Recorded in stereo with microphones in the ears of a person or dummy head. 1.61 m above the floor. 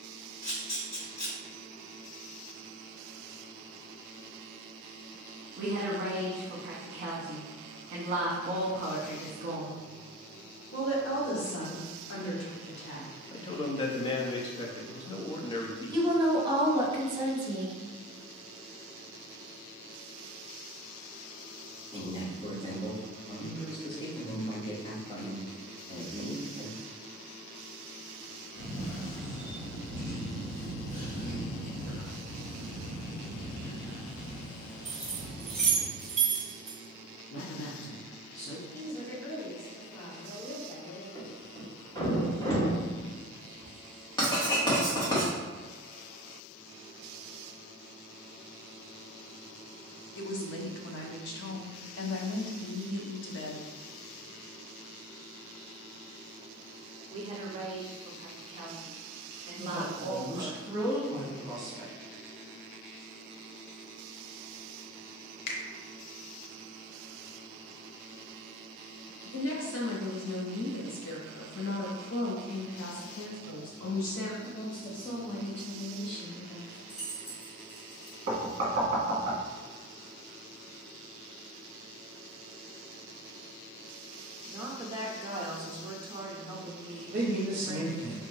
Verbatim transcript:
We had arranged for practicality and laughed all poetry to scorn. Well, that eldest son undertook to attack. I told him that the man they expected was no ordinary thief. You will know all what concerns me. In that, for example, one who was to escape the home might get attacked by him, and it may It was late when I reached home, and I went immediately to bed. We had arranged for practicality and laughed all the thrilling prospect. The next summer there was no need of a scarecrow, for not a crow came past the fence post on which Santa Claus had so much determination. Not that that guy else was worked hard and helping me. Maybe this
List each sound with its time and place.
0.4 s a camera shutter: 60° left (ahead or behind), 1.9 m
5.6 s a woman speaking: 45° right (ahead or behind), 0.9 m
10.7 s a woman speaking: 75° left (ahead or behind), 1.2 m
13.3 s a man speaking: 35° left (ahead or behind), 0.7 m
15.9 s a woman speaking: 25° right (ahead or behind), 1.2 m
21.9 s a man speaking: 35° left (ahead or behind), 1.9 m
28.5 s a camera shutter: 20° left (ahead or behind), 1.8 m
34.9 s keys jangling: 5° right (ahead or behind), 1.7 m
37.3 s a man speaking: 70° left (ahead or behind), 1.1 m
38.7 s a woman speaking: 15° left (ahead or behind), 1.5 m
41.1 s a thud: 25° left (ahead or behind), 1.8 m
44.2 s writing: 30° left (ahead or behind), 1.4 m
50.1 s a woman speaking: 70° left (ahead or behind), 0.8 m
57.1 s a woman speaking: 35° right (ahead or behind), 0.7 m
59.6 s a woman speaking: 20° right (ahead or behind), 1.5 m
65.5 s a finger snap: 65° left (ahead or behind), 0.8 m
69.2 s a woman speaking: 85° left, 1.6 m
74.4 s a woman speaking: 20° left (ahead or behind), 1.2 m
76.9 s keys jangling: 40° left (ahead or behind), 1.2 m
78.3 s knocking: 30° right (ahead or behind), 1.2 m
84.5 s a woman speaking: 20° right (ahead or behind), 0.6 m
87.1 s a man speaking: 40° right (ahead or behind), 0.8 m